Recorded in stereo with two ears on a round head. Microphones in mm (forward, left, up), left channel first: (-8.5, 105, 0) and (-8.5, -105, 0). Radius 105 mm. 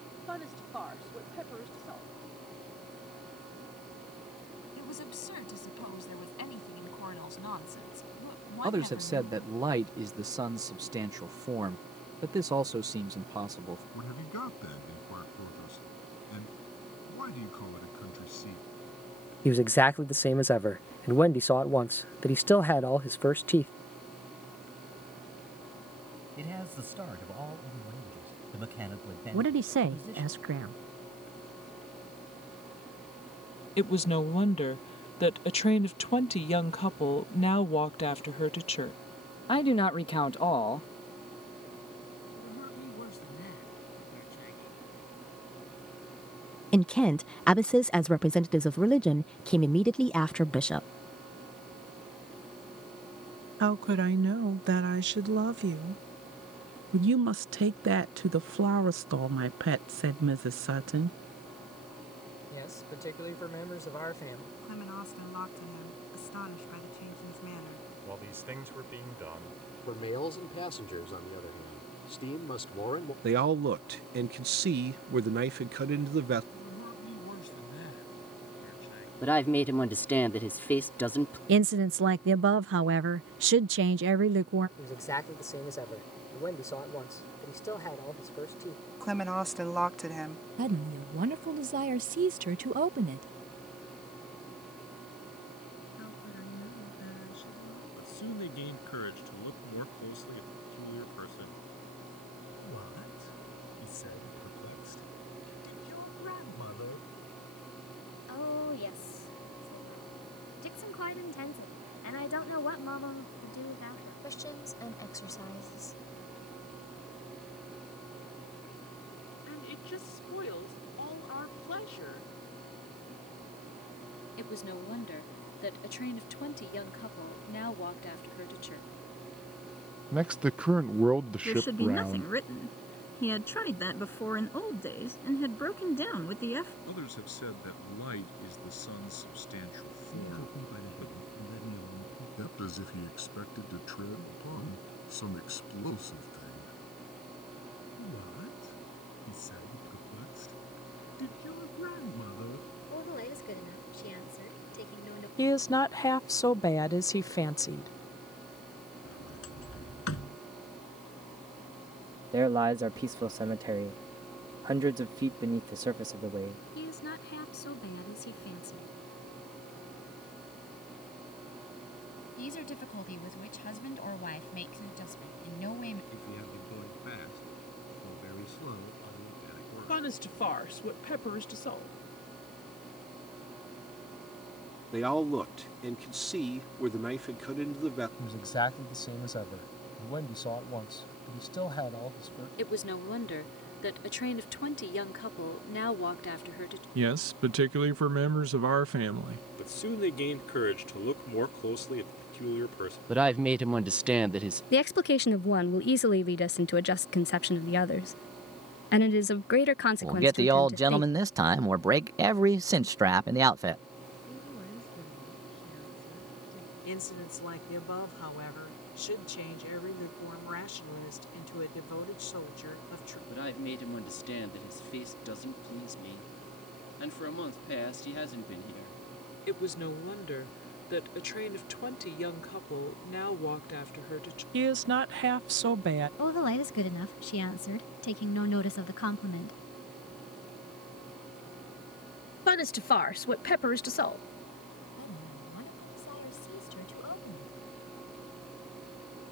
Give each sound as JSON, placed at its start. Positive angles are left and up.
{"t": 0.3, "sound": "a woman speaking", "side_deg": 0}
{"t": 4.8, "sound": "a woman speaking", "side_deg": 70}
{"t": 8.6, "sound": "a man speaking", "side_deg": -15}
{"t": 13.9, "sound": "a man speaking", "side_deg": 75}
{"t": 19.4, "sound": "a man speaking", "side_deg": 10}
{"t": 26.4, "sound": "a man speaking", "side_deg": -10}
{"t": 29.3, "sound": "a man speaking", "side_deg": -50}
{"t": 33.8, "sound": "a woman speaking", "side_deg": 25}
{"t": 39.5, "sound": "a man speaking", "side_deg": 25}
{"t": 42.4, "sound": "a man speaking", "side_deg": 45}
{"t": 46.7, "sound": "a woman speaking", "side_deg": 5}
{"t": 53.6, "sound": "a woman speaking", "side_deg": -50}
{"t": 56.9, "sound": "a woman speaking", "side_deg": -55}
{"t": 62.5, "sound": "a man speaking", "side_deg": 15}
{"t": 64.6, "sound": "a woman speaking", "side_deg": 75}
{"t": 68.0, "sound": "a man speaking", "side_deg": -10}
{"t": 69.9, "sound": "a man speaking", "side_deg": 25}
{"t": 73.2, "sound": "a man speaking", "side_deg": -40}
{"t": 76.5, "sound": "a man speaking", "side_deg": 55}
{"t": 79.2, "sound": "a woman speaking", "side_deg": 10}
{"t": 81.5, "sound": "a woman speaking", "side_deg": -50}
{"t": 84.8, "sound": "a man speaking", "side_deg": 15}
{"t": 89.0, "sound": "a woman speaking", "side_deg": 0}
{"t": 90.6, "sound": "a woman speaking", "side_deg": -35}
{"t": 96.0, "sound": "a woman speaking", "side_deg": 55}
{"t": 98.0, "sound": "a man speaking", "side_deg": 80}
{"t": 102.6, "sound": "a man speaking", "side_deg": 65}
{"t": 108.3, "sound": "a woman speaking", "side_deg": 65}
{"t": 114.2, "sound": "a woman speaking", "side_deg": 15}
{"t": 119.5, "sound": "a woman speaking", "side_deg": 60}
{"t": 124.4, "sound": "a woman speaking", "side_deg": 45}
{"t": 130.1, "sound": "a man speaking", "side_deg": -5}
{"t": 131.4, "sound": "a woman speaking", "side_deg": 10}
{"t": 136.9, "sound": "a man speaking", "side_deg": 70}
{"t": 140.1, "sound": "a man speaking", "side_deg": 60}
{"t": 142.4, "sound": "a man speaking", "side_deg": 65}
{"t": 148.0, "sound": "a man speaking", "side_deg": 55}
{"t": 152.9, "sound": "a woman speaking", "side_deg": 40}
{"t": 155.4, "sound": "a woman speaking", "side_deg": 15}
{"t": 159.1, "sound": "a sliding door", "side_deg": 65}
{"t": 162.3, "sound": "a man speaking", "side_deg": -20}
{"t": 166.8, "sound": "a woman speaking", "side_deg": 45}
{"t": 172.4, "sound": "a woman speaking", "side_deg": 35}
{"t": 176.1, "sound": "a man speaking", "side_deg": 45}
{"t": 179.9, "sound": "a woman speaking", "side_deg": 35}
{"t": 184.9, "sound": "a man speaking", "side_deg": 0}
{"t": 188.2, "sound": "a man speaking", "side_deg": 20}
{"t": 192.6, "sound": "a woman speaking", "side_deg": 50}
{"t": 196.9, "sound": "a man speaking", "side_deg": -60}
{"t": 199.6, "sound": "a man speaking", "side_deg": 45}
{"t": 203.1, "sound": "a woman speaking", "side_deg": -5}
{"t": 204.7, "sound": "a woman speaking", "side_deg": 45}
{"t": 210.0, "sound": "a man speaking", "side_deg": -15}
{"t": 214.3, "sound": "a woman speaking", "side_deg": 5}
{"t": 216.8, "sound": "a woman speaking", "side_deg": 75}
{"t": 223.3, "sound": "a woman speaking", "side_deg": 50}
{"t": 229.5, "sound": "a woman speaking", "side_deg": 45}
{"t": 234.5, "sound": "a woman speaking", "side_deg": -50}
{"t": 236.2, "sound": "a woman speaking", "side_deg": 65}
{"t": 242.5, "sound": "a woman speaking", "side_deg": 40}
{"t": 245.0, "sound": "a woman speaking", "side_deg": 65}